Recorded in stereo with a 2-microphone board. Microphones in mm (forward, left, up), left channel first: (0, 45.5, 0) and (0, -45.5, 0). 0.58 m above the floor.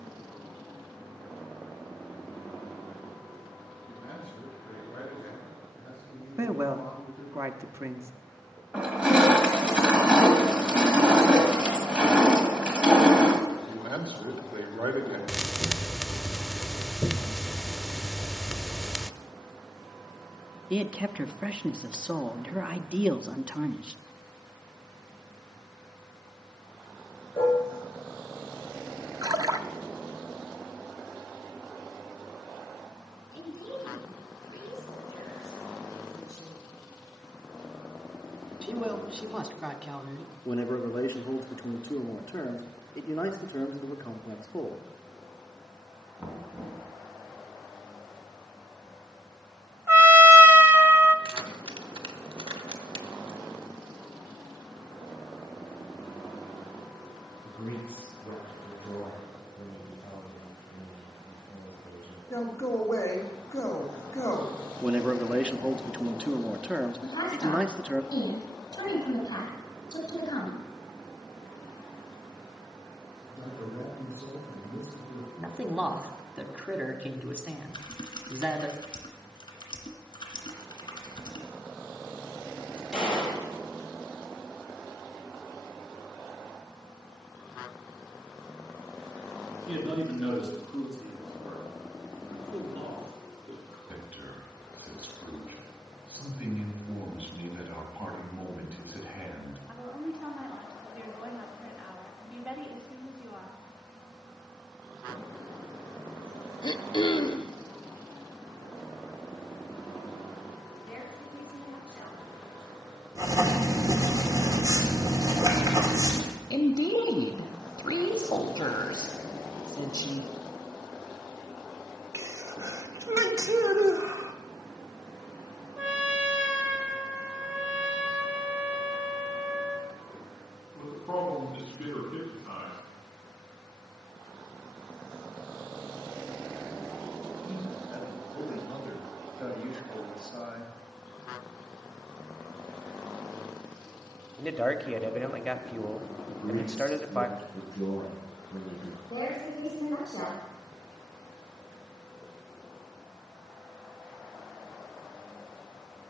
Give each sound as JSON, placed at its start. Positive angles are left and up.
{"t": 3.7, "sound": "a man speaking", "side_deg": 15, "distance_m": 8.0}
{"t": 6.4, "sound": "a man speaking", "side_deg": -30, "distance_m": 0.8}
{"t": 8.7, "sound": "crushing", "side_deg": -10, "distance_m": 1.9}
{"t": 13.5, "sound": "a man speaking", "side_deg": -60, "distance_m": 2.0}
{"t": 15.3, "sound": "a thud", "side_deg": 0, "distance_m": 0.6}
{"t": 20.7, "sound": "a man speaking", "side_deg": -10, "distance_m": 0.6}
{"t": 27.4, "sound": "dishes clattering", "side_deg": 30, "distance_m": 6.0}
{"t": 29.2, "sound": "a splash", "side_deg": -45, "distance_m": 0.6}
{"t": 33.3, "sound": "a woman speaking", "side_deg": 40, "distance_m": 7.5}
{"t": 38.6, "sound": "a man speaking", "side_deg": -15, "distance_m": 1.2}
{"t": 40.5, "sound": "a man speaking", "side_deg": 30, "distance_m": 0.7}
{"t": 46.2, "sound": "knocking", "side_deg": -15, "distance_m": 3.0}
{"t": 49.9, "sound": "a trumpet", "side_deg": -30, "distance_m": 0.8}
{"t": 51.2, "sound": "keys jangling", "side_deg": -75, "distance_m": 1.1}
{"t": 57.4, "sound": "a man speaking", "side_deg": 30, "distance_m": 8.0}
{"t": 62.3, "sound": "a man speaking", "side_deg": 35, "distance_m": 1.6}
{"t": 64.8, "sound": "a man speaking", "side_deg": -10, "distance_m": 0.7}
{"t": 67.0, "sound": "a woman speaking", "side_deg": 50, "distance_m": 3.0}
{"t": 73.3, "sound": "a man speaking", "side_deg": -30, "distance_m": 5.5}
{"t": 75.4, "sound": "a man speaking", "side_deg": -20, "distance_m": 1.7}
{"t": 77.7, "sound": "typing on a keyboard", "side_deg": 60, "distance_m": 2.0}
{"t": 82.9, "sound": "a gunshot", "side_deg": -5, "distance_m": 6.5}
{"t": 89.7, "sound": "a man speaking", "side_deg": -5, "distance_m": 6.0}
{"t": 92.2, "sound": "a man speaking", "side_deg": -80, "distance_m": 5.0}
{"t": 93.9, "sound": "a man speaking", "side_deg": -15, "distance_m": 4.0}
{"t": 99.7, "sound": "a woman speaking", "side_deg": -15, "distance_m": 1.7}
{"t": 106.6, "sound": "throat clearing", "side_deg": 55, "distance_m": 0.7}
{"t": 110.8, "sound": "a woman speaking", "side_deg": 15, "distance_m": 5.5}
{"t": 113.2, "sound": "writing", "side_deg": -40, "distance_m": 2.0}
{"t": 116.5, "sound": "a woman speaking", "side_deg": 45, "distance_m": 0.8}
{"t": 122.1, "sound": "a sneeze", "side_deg": -35, "distance_m": 1.1}
{"t": 125.8, "sound": "a trumpet", "side_deg": -20, "distance_m": 1.1}
{"t": 130.7, "sound": "a man speaking", "side_deg": -5, "distance_m": 6.0}
{"t": 137.4, "sound": "a man speaking", "side_deg": -5, "distance_m": 4.0}
{"t": 144.4, "sound": "a man speaking", "side_deg": 5, "distance_m": 0.8}
{"t": 146.3, "sound": "a man speaking", "side_deg": 45, "distance_m": 8.5}
{"t": 149.1, "sound": "a woman speaking", "side_deg": 50, "distance_m": 2.5}